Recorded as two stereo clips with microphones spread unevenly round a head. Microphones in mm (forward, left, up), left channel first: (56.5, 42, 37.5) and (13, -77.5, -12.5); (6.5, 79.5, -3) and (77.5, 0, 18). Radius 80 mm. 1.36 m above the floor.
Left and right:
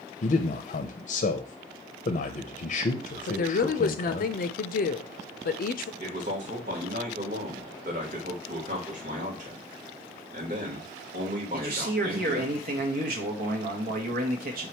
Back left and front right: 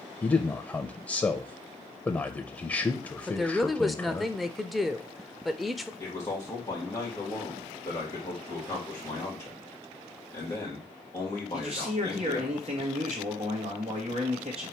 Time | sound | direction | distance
0.2 | a man speaking | 55° left | 0.6 m
3.3 | a woman speaking | 50° left | 0.5 m
6.0 | a man speaking | 155° right | 1.7 m
11.5 | a man speaking | 100° right | 1.3 m